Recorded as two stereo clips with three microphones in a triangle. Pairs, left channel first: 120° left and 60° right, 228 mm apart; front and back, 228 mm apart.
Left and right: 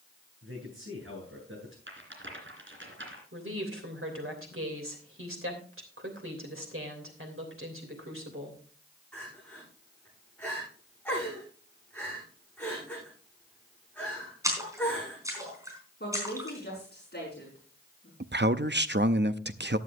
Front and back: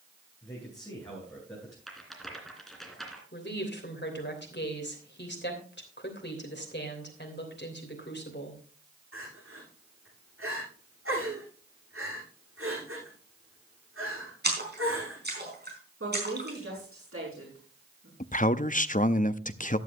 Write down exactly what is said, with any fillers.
They could see, however, that the... T Relieved from her direct gaze, he stepped quickly to the stand and looked into the crucible. For the reason just stated. Powder strong enough to kill...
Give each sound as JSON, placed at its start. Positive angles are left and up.
{"t": 0.4, "sound": "a man speaking", "azimuth_deg": -75, "distance_m": 7.5}
{"t": 1.9, "sound": "a rattle", "azimuth_deg": -90, "distance_m": 2.5}
{"t": 3.3, "sound": "a woman speaking", "azimuth_deg": -40, "distance_m": 3.0}
{"t": 9.1, "sound": "crying", "azimuth_deg": -155, "distance_m": 10.0}
{"t": 14.4, "sound": "a splash", "azimuth_deg": -135, "distance_m": 4.0}
{"t": 16.0, "sound": "a woman speaking", "azimuth_deg": 165, "distance_m": 7.0}
{"t": 18.2, "sound": "a man speaking", "azimuth_deg": -45, "distance_m": 0.6}